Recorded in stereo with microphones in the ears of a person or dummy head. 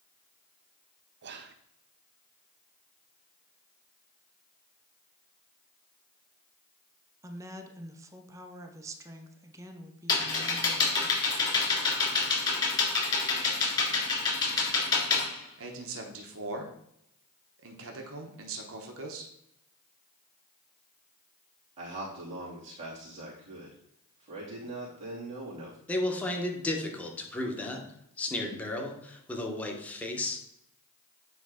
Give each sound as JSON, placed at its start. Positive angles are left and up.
{"t": 1.2, "sound": "whispering", "side_deg": -50, "distance_m": 0.6}
{"t": 7.2, "sound": "a woman speaking", "side_deg": -15, "distance_m": 0.7}
{"t": 10.1, "sound": "typing on a keyboard", "side_deg": 20, "distance_m": 3.0}
{"t": 15.6, "sound": "a man speaking", "side_deg": -65, "distance_m": 1.1}
{"t": 21.8, "sound": "a man speaking", "side_deg": -35, "distance_m": 2.5}
{"t": 25.9, "sound": "a man speaking", "side_deg": 5, "distance_m": 1.2}